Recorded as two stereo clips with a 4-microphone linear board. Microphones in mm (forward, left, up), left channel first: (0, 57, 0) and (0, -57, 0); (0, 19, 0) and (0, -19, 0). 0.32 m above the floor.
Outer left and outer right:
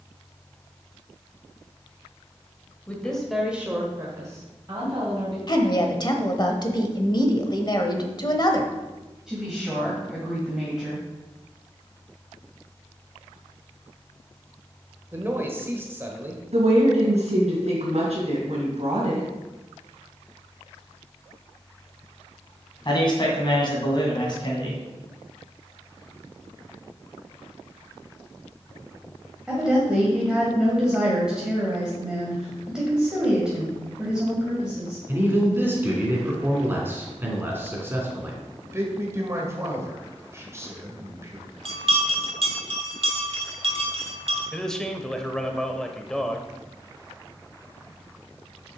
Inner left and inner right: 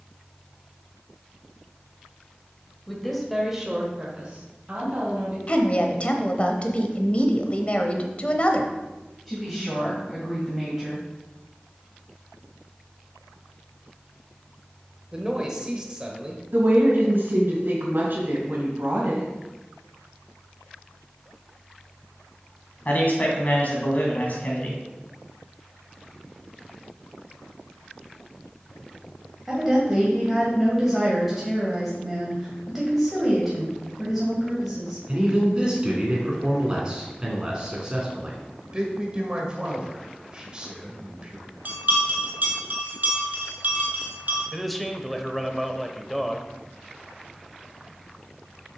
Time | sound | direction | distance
2.9 | a woman speaking | 10° left (ahead or behind) | 1.8 m
5.5 | a woman speaking | 40° left (ahead or behind) | 1.1 m
9.3 | a woman speaking | 5° right (ahead or behind) | 2 m
15.1 | a man speaking | 20° right (ahead or behind) | 1.1 m
16.5 | a woman speaking | 60° right (ahead or behind) | 2 m
22.9 | a man speaking | 40° left (ahead or behind) | 2.5 m
29.5 | a woman speaking | 5° right (ahead or behind) | 2 m
35.1 | a man speaking | 20° right (ahead or behind) | 3 m
38.7 | a man speaking | 25° right (ahead or behind) | 1.7 m
41.6 | a bell | 55° right (ahead or behind) | 1.7 m
44.5 | a man speaking | 5° left (ahead or behind) | 0.9 m